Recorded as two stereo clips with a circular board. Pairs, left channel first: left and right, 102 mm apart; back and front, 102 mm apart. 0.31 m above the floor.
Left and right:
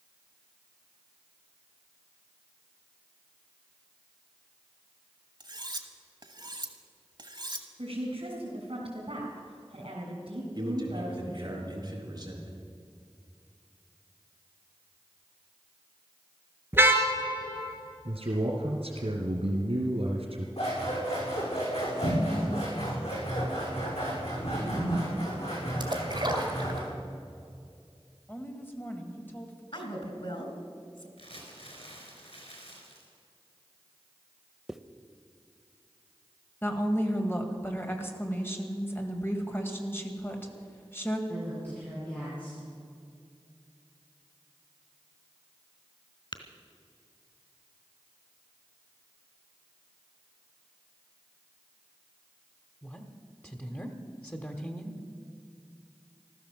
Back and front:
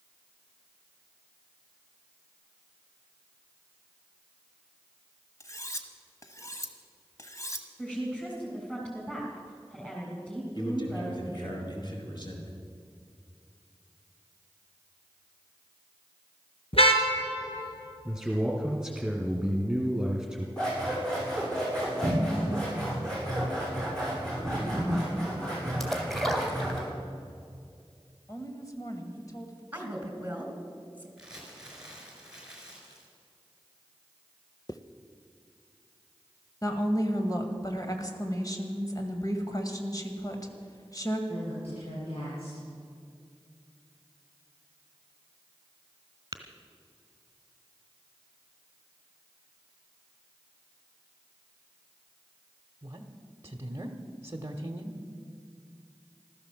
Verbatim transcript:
For she had trusted the front to the back, had added a deep He looked at me with an air of infinite resentment. Mister Walcott's care will be new life to... Only this morning he told... I hope it will. Not only her look, but her exclamations and the brief questions she put showed... I looked at her aghast. What? To dinner? Said D'Artagnan.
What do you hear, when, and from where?
5.4 s cutlery clinking: 125° right, 1.2 m
7.8 s a woman speaking: 100° right, 3.5 m
10.6 s a man speaking: 135° right, 4 m
16.7 s a car horn: 160° right, 2.5 m
18.1 s a man speaking: 85° right, 2.5 m
20.6 s scissors: 100° left, 8 m
25.8 s a splash: 90° right, 2 m
28.3 s a woman speaking: 150° left, 1.8 m
29.7 s a woman speaking: 70° left, 2.5 m
31.2 s crumpling: 80° left, 4.5 m
34.7 s a zipper: 175° right, 0.6 m
36.6 s a woman speaking: 150° left, 1.8 m
41.3 s a woman speaking: 165° left, 6.5 m
46.3 s tapping: 50° left, 1.3 m
52.8 s a woman speaking: 35° left, 1.0 m